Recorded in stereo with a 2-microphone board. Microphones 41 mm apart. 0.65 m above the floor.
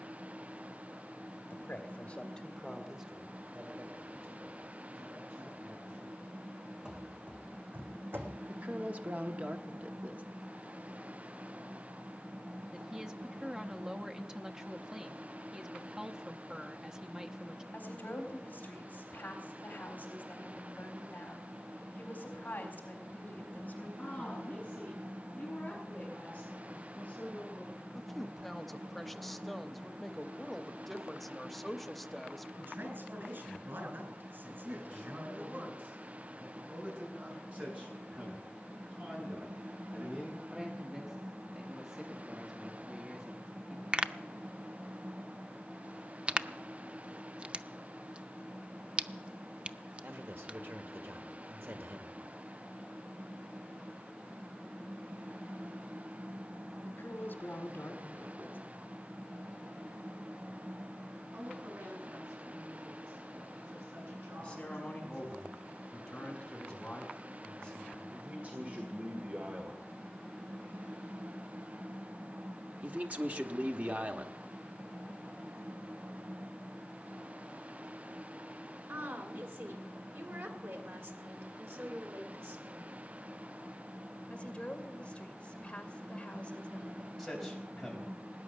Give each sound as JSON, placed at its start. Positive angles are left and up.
{"t": 1.5, "sound": "a man speaking", "side_deg": 50, "distance_m": 2.5}
{"t": 6.8, "sound": "running footsteps", "side_deg": -25, "distance_m": 2.5}
{"t": 8.5, "sound": "a woman speaking", "side_deg": -40, "distance_m": 0.9}
{"t": 12.7, "sound": "a woman speaking", "side_deg": -15, "distance_m": 0.8}
{"t": 17.7, "sound": "a woman speaking", "side_deg": 45, "distance_m": 3.5}
{"t": 24.0, "sound": "a woman speaking", "side_deg": 30, "distance_m": 4.5}
{"t": 27.9, "sound": "a woman speaking", "side_deg": 5, "distance_m": 0.8}
{"t": 32.6, "sound": "a man speaking", "side_deg": -60, "distance_m": 4.5}
{"t": 34.6, "sound": "a man speaking", "side_deg": -45, "distance_m": 7.0}
{"t": 37.5, "sound": "a man speaking", "side_deg": -40, "distance_m": 6.5}
{"t": 40.5, "sound": "a man speaking", "side_deg": -15, "distance_m": 1.6}
{"t": 43.9, "sound": "a pop", "side_deg": -30, "distance_m": 0.5}
{"t": 50.0, "sound": "a man speaking", "side_deg": -65, "distance_m": 1.9}
{"t": 56.9, "sound": "a woman speaking", "side_deg": 60, "distance_m": 2.0}
{"t": 61.3, "sound": "a woman speaking", "side_deg": -75, "distance_m": 7.0}
{"t": 64.4, "sound": "a man speaking", "side_deg": 20, "distance_m": 5.0}
{"t": 68.1, "sound": "a man speaking", "side_deg": -40, "distance_m": 1.7}
{"t": 72.8, "sound": "a man speaking", "side_deg": -40, "distance_m": 1.1}
{"t": 78.9, "sound": "a woman speaking", "side_deg": -70, "distance_m": 3.0}
{"t": 84.3, "sound": "a woman speaking", "side_deg": 30, "distance_m": 2.0}
{"t": 87.2, "sound": "a man speaking", "side_deg": 0, "distance_m": 4.0}